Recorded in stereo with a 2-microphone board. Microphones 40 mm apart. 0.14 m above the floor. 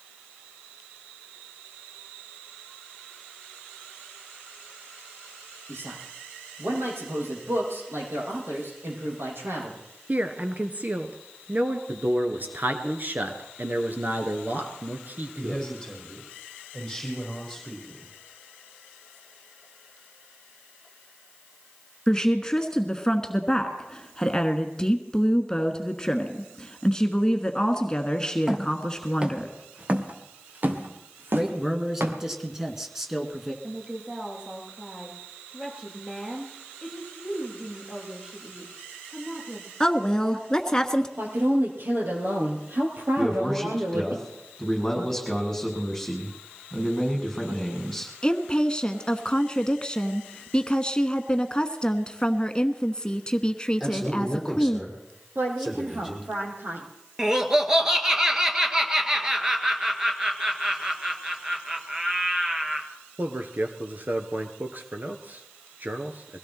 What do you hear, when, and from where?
5.7 s a man speaking: 65° right (ahead or behind), 7.5 m
10.1 s a woman speaking: 40° right (ahead or behind), 1.5 m
11.9 s a man speaking: 45° right (ahead or behind), 2.0 m
15.4 s a man speaking: 5° left (ahead or behind), 5 m
22.1 s a woman speaking: 20° left (ahead or behind), 1.3 m
28.5 s footsteps: 5° right (ahead or behind), 2 m; by 32.1 s 60° right (ahead or behind), 3 m
31.3 s a man speaking: 5° right (ahead or behind), 1.9 m
33.6 s a woman speaking: 20° right (ahead or behind), 9.5 m
39.8 s a woman speaking: 20° left (ahead or behind), 1.3 m
41.2 s a woman speaking: 55° right (ahead or behind), 4 m
43.2 s a man speaking: 5° left (ahead or behind), 7 m
48.2 s a woman speaking: 20° left (ahead or behind), 1.1 m
53.8 s a man speaking: 5° right (ahead or behind), 6 m
55.4 s a woman speaking: 65° right (ahead or behind), 5 m
57.2 s laughter: 10° right (ahead or behind), 2 m
63.2 s a man speaking: 45° right (ahead or behind), 1.9 m